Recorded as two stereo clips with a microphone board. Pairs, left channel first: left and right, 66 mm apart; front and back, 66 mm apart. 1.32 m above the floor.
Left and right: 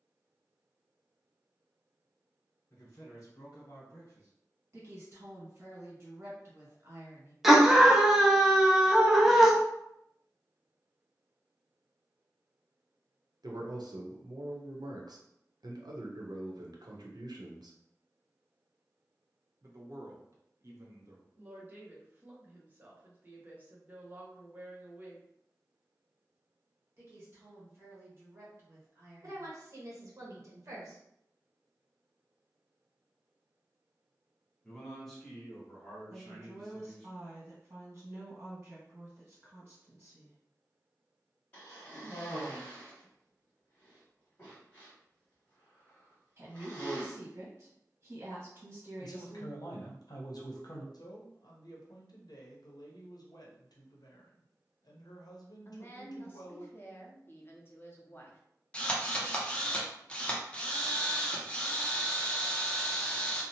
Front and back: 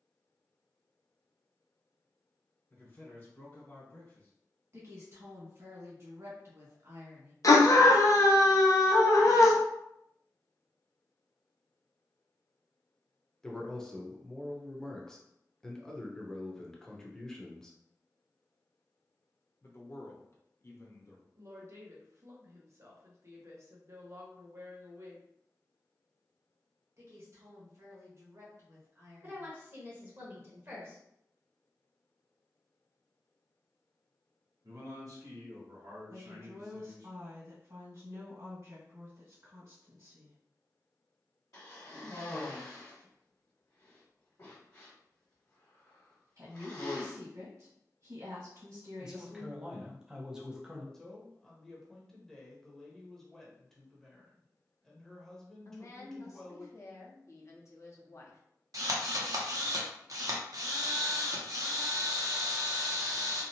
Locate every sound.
2.7 s a man speaking: 60° left, 1.0 m
4.7 s a woman speaking: 135° right, 1.5 m
7.4 s a scream: 5° right, 0.7 m
13.4 s a man speaking: 85° right, 0.7 m
19.6 s a man speaking: 50° right, 0.8 m
21.4 s a woman speaking: 145° right, 0.7 m
27.0 s a woman speaking: 135° right, 1.4 m
29.2 s a woman speaking: 125° right, 1.0 m
34.6 s a man speaking: 175° left, 0.9 m
36.1 s a woman speaking: 135° right, 1.5 m
41.5 s a cough: 30° left, 1.0 m
46.4 s a woman speaking: 140° right, 1.5 m
49.0 s a man speaking: 100° left, 0.7 m
50.9 s a man speaking: 85° left, 0.7 m
55.6 s a woman speaking: 35° left, 0.7 m
58.7 s a drill: 160° left, 0.6 m